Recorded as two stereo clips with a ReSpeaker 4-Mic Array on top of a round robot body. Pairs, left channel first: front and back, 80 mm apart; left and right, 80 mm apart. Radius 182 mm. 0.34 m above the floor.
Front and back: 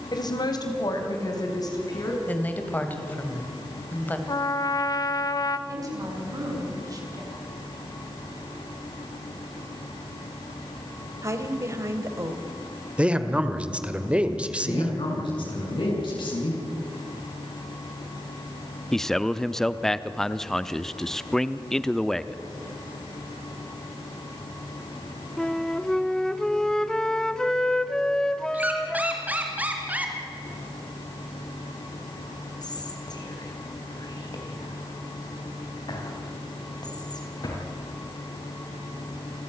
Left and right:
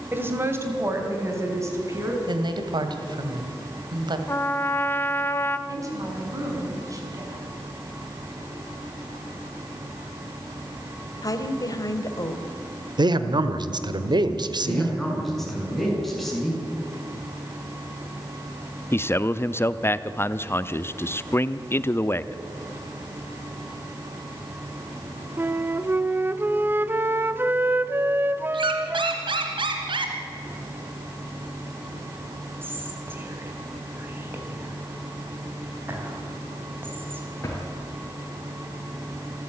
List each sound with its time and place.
0.1 s a woman speaking: 30° right, 3 m; by 2.2 s 40° right, 5.5 m
2.3 s a woman speaking: 65° right, 2.5 m
4.3 s a trumpet: 30° left, 1.1 m
5.7 s a woman speaking: 140° right, 5 m
11.2 s a woman speaking: 130° left, 2 m
13.0 s a man speaking: 105° right, 1.7 m
14.6 s a man speaking: straight ahead, 7 m
18.9 s a man speaking: 80° left, 0.9 m
25.4 s a flute: 75° right, 1.2 m
28.5 s a squeak: 110° right, 2 m
32.6 s whispering: 30° right, 4.5 m
37.4 s a drawer: 35° left, 4.5 m